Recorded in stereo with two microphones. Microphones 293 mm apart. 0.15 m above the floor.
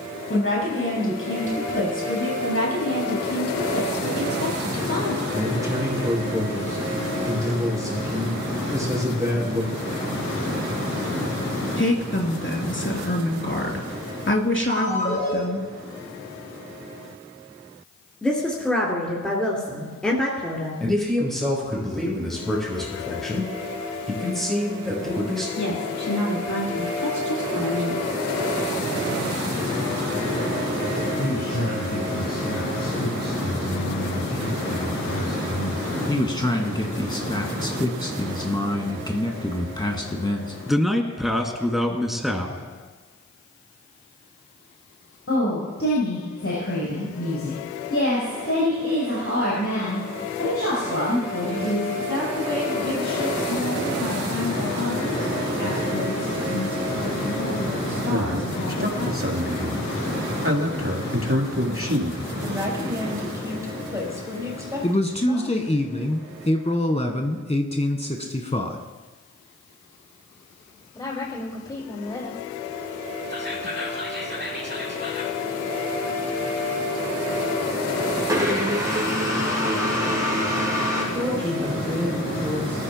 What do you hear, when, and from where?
0.3 s a woman speaking: 45° left (ahead or behind), 6 m
2.4 s a woman speaking: 55° left (ahead or behind), 6 m
5.3 s a man speaking: 10° right (ahead or behind), 6 m
11.8 s a woman speaking: 45° left (ahead or behind), 2 m
14.7 s a ringtone: 30° left (ahead or behind), 8 m
18.2 s a woman speaking: 5° left (ahead or behind), 3 m
20.8 s a man speaking: centre (ahead or behind), 6 m
25.6 s a woman speaking: 75° left (ahead or behind), 4 m
31.2 s a man speaking: 65° left (ahead or behind), 4.5 m
36.1 s a man speaking: 15° left (ahead or behind), 1.4 m
40.7 s a man speaking: centre (ahead or behind), 1.6 m
45.3 s a woman speaking: 50° left (ahead or behind), 6 m
52.0 s a woman speaking: 70° left (ahead or behind), 6.5 m
58.1 s a man speaking: 50° right (ahead or behind), 2.5 m
62.4 s a woman speaking: 10° right (ahead or behind), 5 m
64.8 s a man speaking: 20° left (ahead or behind), 1.1 m
71.0 s a woman speaking: 20° left (ahead or behind), 5 m
73.3 s whispering: 35° right (ahead or behind), 5 m
78.3 s a blender: 10° right (ahead or behind), 4.5 m
81.1 s a woman speaking: 5° left (ahead or behind), 5.5 m